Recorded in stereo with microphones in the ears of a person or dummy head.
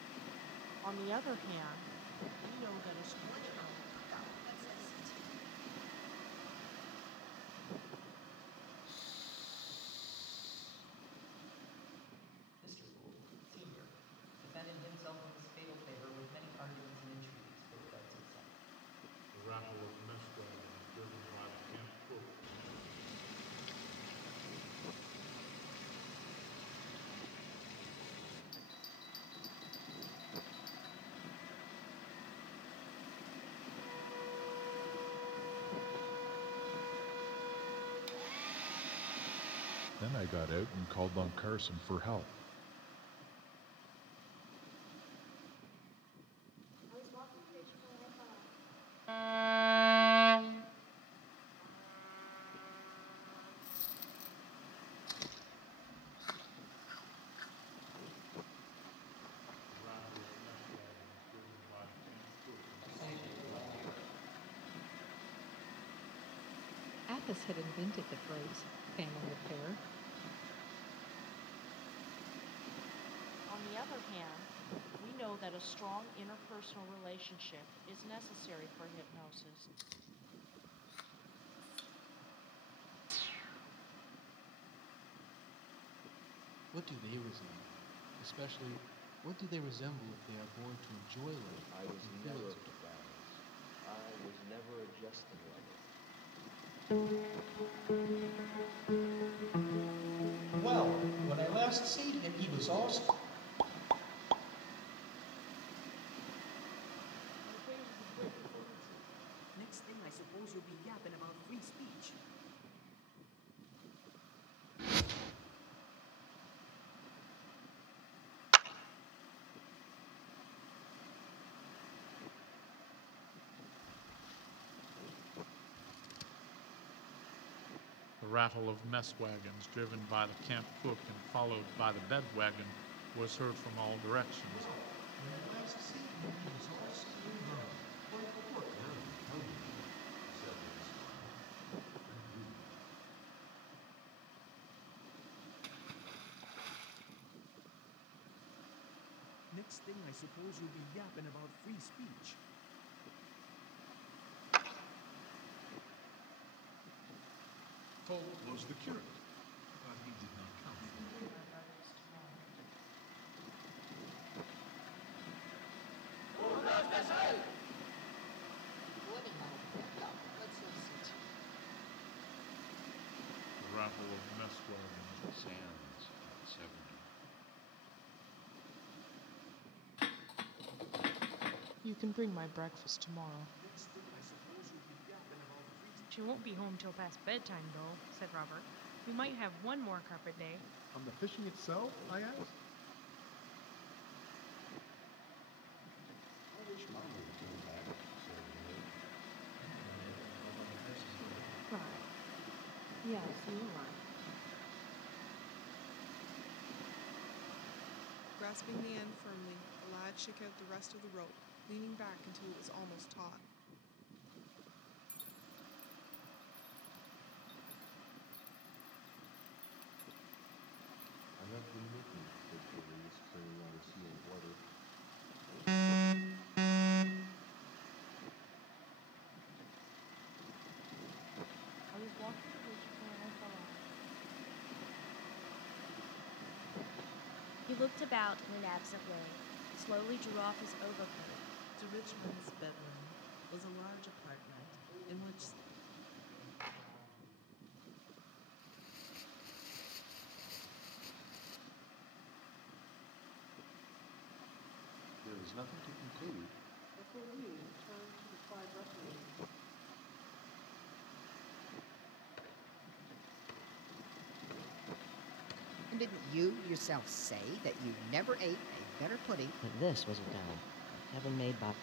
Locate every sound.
0.8 s a woman speaking: 10° right (ahead or behind), 0.6 m; by 3.1 s 80° right, 1.7 m
3.2 s a woman speaking: 70° right (ahead or behind), 7.5 m
8.9 s breathing: 70° left (ahead or behind), 3.5 m
12.6 s a man speaking: 10° right (ahead or behind), 8.5 m
19.3 s a man speaking: 65° right (ahead or behind), 6 m
22.4 s boiling: 75° left (ahead or behind), 4 m
28.5 s a doorbell: 25° left (ahead or behind), 5.5 m
33.8 s a flute: 25° right (ahead or behind), 7 m
38.1 s a hair dryer: 5° right (ahead or behind), 0.7 m
40.0 s a man speaking: 25° right (ahead or behind), 0.7 m
46.9 s a woman speaking: 15° right (ahead or behind), 7 m
49.1 s a violin: 5° right (ahead or behind), 0.6 m
51.6 s a trumpet: 90° right, 3.5 m
53.6 s a dropped coin: 40° left (ahead or behind), 3.5 m
55.1 s chewing: 20° left (ahead or behind), 1.7 m
59.7 s a man speaking: 70° right (ahead or behind), 4 m
62.8 s a man speaking: 30° left (ahead or behind), 9 m
67.1 s a woman speaking: 5° right (ahead or behind), 1.3 m
73.5 s a woman speaking: 5° left (ahead or behind), 1.4 m
79.8 s chewing: 50° left (ahead or behind), 1.2 m
81.6 s a pop: 5° left (ahead or behind), 1.3 m
83.1 s a whoosh: 15° right (ahead or behind), 1.7 m
86.7 s a man speaking: 25° right (ahead or behind), 1.5 m
91.7 s a man speaking: 10° right (ahead or behind), 2 m
96.9 s a piano: 30° left (ahead or behind), 0.7 m
100.5 s a man speaking: 25° right (ahead or behind), 8 m
103.1 s a pop: 75° right (ahead or behind), 0.8 m
107.5 s a woman speaking: 70° right (ahead or behind), 1.6 m
109.5 s a man speaking: 65° left (ahead or behind), 2.5 m
114.8 s a whoosh: 60° right (ahead or behind), 1.5 m
118.5 s a clap: 80° right, 0.6 m
123.8 s a phone buzzing: 70° left (ahead or behind), 1.5 m
125.8 s scissors: 40° left (ahead or behind), 0.7 m
128.2 s a man speaking: 75° right (ahead or behind), 0.8 m
134.4 s a man speaking: 85° right, 9.5 m
138.7 s a man speaking: 80° right, 4.5 m
145.6 s a splash: 50° right (ahead or behind), 2.5 m
149.5 s a man speaking: 75° left (ahead or behind), 0.6 m
154.5 s a clap: 50° right (ahead or behind), 1.2 m
158.1 s a man speaking: 75° right (ahead or behind), 3.5 m
160.8 s a woman speaking: 10° left (ahead or behind), 8.5 m
166.3 s a shout: 75° left (ahead or behind), 1.7 m
169.0 s a woman speaking: 25° left (ahead or behind), 4.5 m
173.6 s a man speaking: 65° left (ahead or behind), 1.0 m
175.3 s a man speaking: 10° left (ahead or behind), 2.5 m
180.0 s dishes clattering: 25° left (ahead or behind), 0.6 m
181.8 s a woman speaking: 20° right (ahead or behind), 0.8 m
183.6 s a man speaking: 85° right, 4.5 m
186.1 s a woman speaking: 65° right (ahead or behind), 0.7 m
190.9 s a man speaking: 60° left (ahead or behind), 1.1 m
196.5 s a man speaking: 40° left (ahead or behind), 3.5 m
199.6 s a man speaking: 80° left, 6 m
201.7 s a woman speaking: 10° right (ahead or behind), 2.0 m
208.4 s a woman speaking: 65° left (ahead or behind), 0.6 m
215.1 s keys jangling: centre (ahead or behind), 1.3 m
221.4 s a man speaking: 35° left (ahead or behind), 1.5 m
225.7 s an alarm: 50° right (ahead or behind), 0.7 m
231.9 s a woman speaking: 10° right (ahead or behind), 1.6 m
237.7 s a woman speaking: 80° left, 0.6 m
241.8 s a woman speaking: 70° left (ahead or behind), 1.5 m
244.5 s a man speaking: 35° right (ahead or behind), 6.5 m
246.6 s a clap: 10° right (ahead or behind), 4.5 m
248.6 s tearing paper: 50° left (ahead or behind), 5 m
255.2 s a man speaking: 30° right (ahead or behind), 2.5 m
257.0 s a woman speaking: centre (ahead or behind), 3.5 m
262.4 s chopping: 60° left (ahead or behind), 7 m
265.9 s a man speaking: 80° right, 0.5 m
269.6 s a man speaking: 35° left (ahead or behind), 0.6 m